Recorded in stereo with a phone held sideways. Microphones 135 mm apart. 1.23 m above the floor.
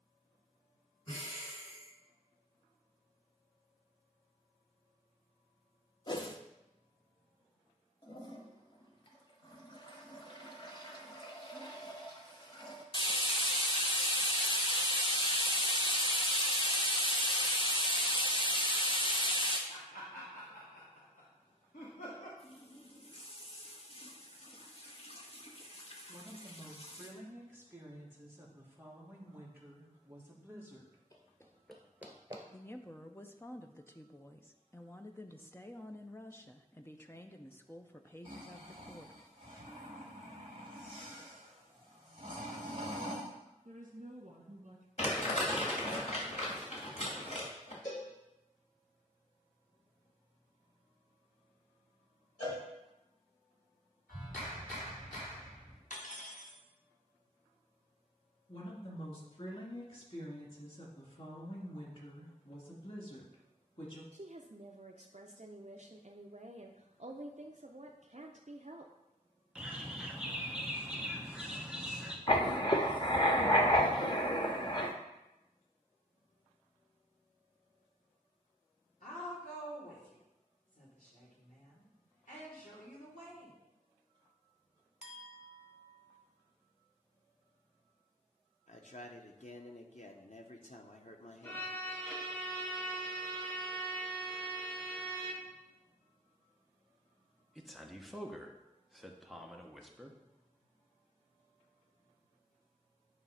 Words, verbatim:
One of the most thrilling experiences of the following winter was a blizzard. The emperor was fond of the two boys and wanted them to stay on in Russia and be trained in the school for pages of the court. There is no one who likes... One of the most thrilling experiences of the following winter was a blizzard, which... He has never expressed any wish in any way and only thinks of what can't be helped. I'll go with you, said the Shaggy Man, and show you the way. I tried it again and again, and every time I hurt my head. It's Andy Foger, said Tom in a whisper.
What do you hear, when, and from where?
1.1 s breathing: 50° left (ahead or behind), 2 m
6.1 s a whoosh: 35° left (ahead or behind), 0.6 m
8.0 s a toilet flushing: 35° left (ahead or behind), 1.4 m
12.9 s frying: 40° left (ahead or behind), 1.0 m
19.7 s laughter: 85° left, 1.1 m
22.4 s a running tap: 45° left (ahead or behind), 1.0 m
26.1 s a woman speaking: 15° right (ahead or behind), 1.5 m
31.1 s running footsteps: 30° left (ahead or behind), 1.3 m; by 32.4 s 25° right (ahead or behind), 1.3 m
32.5 s a woman speaking: 15° left (ahead or behind), 0.5 m
38.2 s snoring: 40° right (ahead or behind), 2 m
43.6 s a woman speaking: 70° right (ahead or behind), 1.6 m
45.0 s crumpling: 60° left (ahead or behind), 2 m
47.9 s a cowbell: 60° left (ahead or behind), 2.5 m
52.4 s a cowbell: 40° left (ahead or behind), 1.9 m
54.1 s a clap: 80° left, 3.5 m
55.9 s cutlery clinking: 70° left (ahead or behind), 1.1 m
58.5 s a woman speaking: 45° left (ahead or behind), 2.0 m
64.1 s a woman speaking: 60° right (ahead or behind), 0.5 m
69.5 s a bird: 10° right (ahead or behind), 0.8 m
72.3 s writing: 35° left (ahead or behind), 0.8 m
79.0 s a woman speaking: 80° left, 2.5 m
85.0 s a clink: 10° right (ahead or behind), 0.9 m
88.7 s a man speaking: 60° left (ahead or behind), 0.8 m
91.4 s a violin: 10° left (ahead or behind), 1.4 m
97.5 s a man speaking: centre (ahead or behind), 0.9 m